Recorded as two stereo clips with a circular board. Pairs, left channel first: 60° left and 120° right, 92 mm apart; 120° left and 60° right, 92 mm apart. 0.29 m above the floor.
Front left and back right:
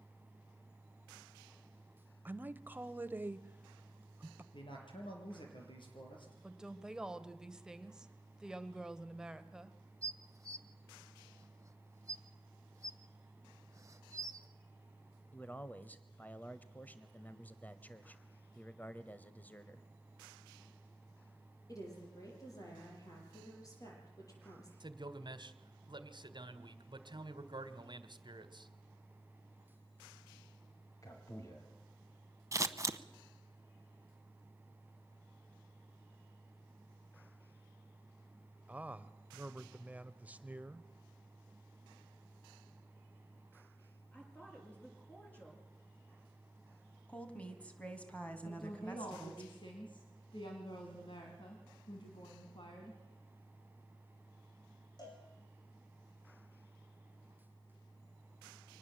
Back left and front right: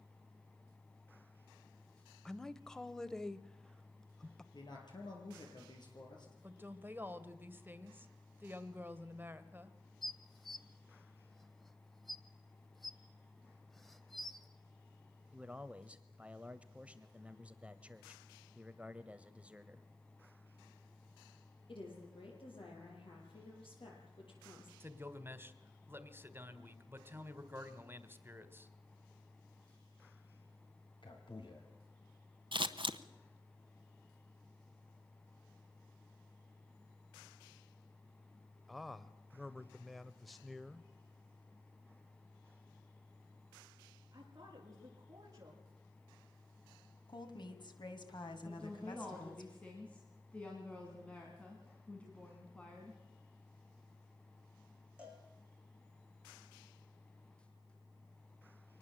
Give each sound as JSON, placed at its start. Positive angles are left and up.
{"t": 2.2, "sound": "a woman speaking", "azimuth_deg": -160, "distance_m": 1.0}
{"t": 4.5, "sound": "a man speaking", "azimuth_deg": 85, "distance_m": 5.5}
{"t": 6.4, "sound": "a woman speaking", "azimuth_deg": -50, "distance_m": 1.3}
{"t": 10.0, "sound": "dishes clattering", "azimuth_deg": -150, "distance_m": 1.0}
{"t": 15.3, "sound": "a man speaking", "azimuth_deg": 5, "distance_m": 1.0}
{"t": 21.7, "sound": "a woman speaking", "azimuth_deg": 110, "distance_m": 7.0}
{"t": 24.8, "sound": "a man speaking", "azimuth_deg": -120, "distance_m": 1.6}
{"t": 31.0, "sound": "a man speaking", "azimuth_deg": 110, "distance_m": 2.5}
{"t": 32.5, "sound": "scissors", "azimuth_deg": -65, "distance_m": 0.8}
{"t": 38.7, "sound": "a man speaking", "azimuth_deg": -150, "distance_m": 0.9}
{"t": 44.1, "sound": "a woman speaking", "azimuth_deg": -10, "distance_m": 6.0}
{"t": 47.1, "sound": "a woman speaking", "azimuth_deg": 135, "distance_m": 2.5}
{"t": 48.5, "sound": "a woman speaking", "azimuth_deg": 45, "distance_m": 3.0}
{"t": 55.0, "sound": "a cowbell", "azimuth_deg": 20, "distance_m": 8.0}